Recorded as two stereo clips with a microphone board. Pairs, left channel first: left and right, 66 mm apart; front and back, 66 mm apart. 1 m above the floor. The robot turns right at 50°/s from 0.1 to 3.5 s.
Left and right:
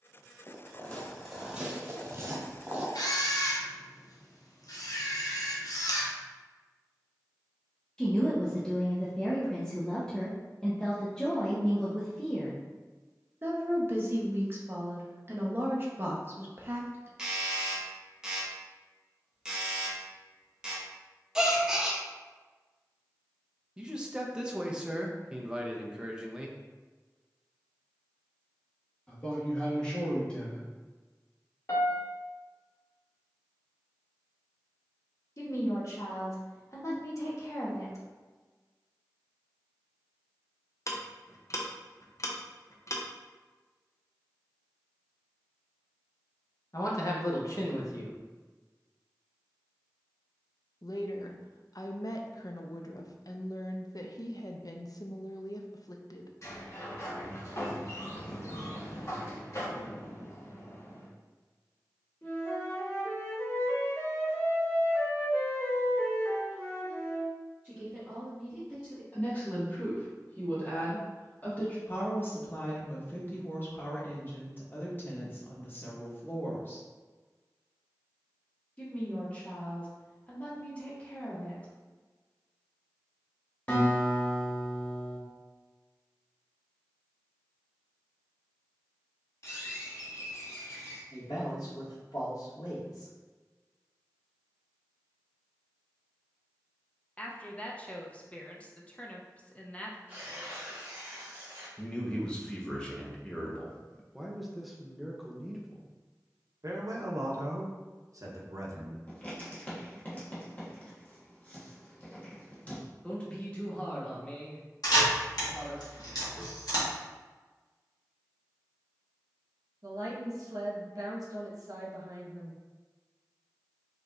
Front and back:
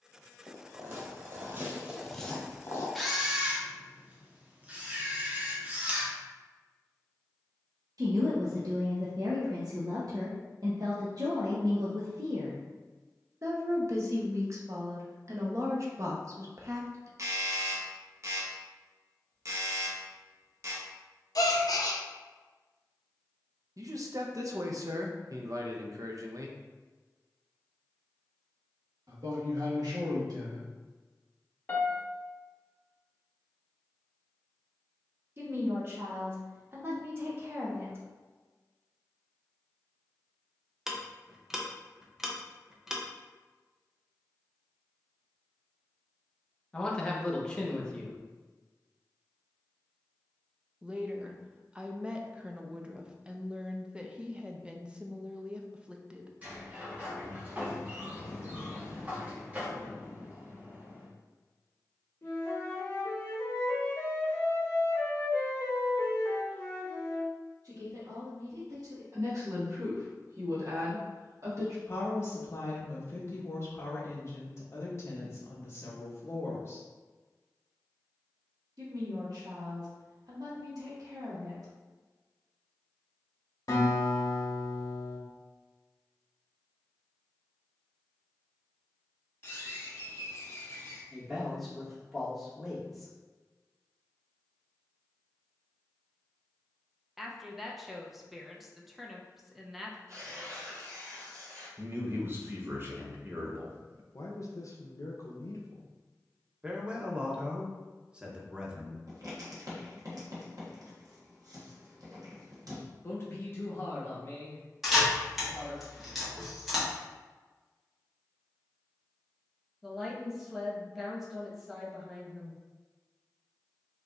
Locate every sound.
0.5 s footsteps: 100° left, 1.5 m; by 2.9 s 20° right, 1.5 m
3.0 s a camera shutter: 85° left, 0.8 m; by 6.1 s 115° left, 0.8 m
8.0 s a woman speaking: 170° left, 0.7 m
13.4 s a woman speaking: 140° right, 0.9 m
17.2 s a doorbell: 165° right, 1.0 m
21.4 s a gasp: 5° right, 0.7 m
23.8 s a man speaking: 165° right, 0.7 m
29.1 s a man speaking: 165° left, 1.6 m
31.7 s a piano: 55° left, 0.6 m
35.4 s a woman speaking: 130° left, 1.1 m
40.9 s ticking: 95° left, 0.6 m
46.7 s a man speaking: 75° left, 0.9 m
50.8 s a woman speaking: 105° left, 0.5 m
56.4 s a sliding door: 115° left, 1.3 m
62.2 s a flute: 50° left, 1.7 m
67.6 s a woman speaking: 160° right, 1.9 m
69.1 s a woman speaking: 150° left, 1.5 m
71.9 s a woman speaking: 40° left, 1.2 m
78.8 s a woman speaking: 160° left, 1.5 m
83.7 s a guitar: 30° left, 1.3 m
89.4 s a bird: 50° left, 1.1 m
91.1 s a man speaking: 90° left, 2.0 m
97.2 s a woman speaking: 95° left, 0.6 m
100.1 s tearing paper: 155° right, 1.8 m
101.8 s a man speaking: 160° left, 0.9 m
104.1 s a man speaking: straight ahead, 0.8 m
106.6 s a man speaking: 105° right, 0.8 m
109.1 s writing: 155° left, 1.2 m
113.0 s a man speaking: 25° left, 1.0 m
114.8 s a camera shutter: 95° left, 1.6 m
119.8 s a woman speaking: 95° right, 1.2 m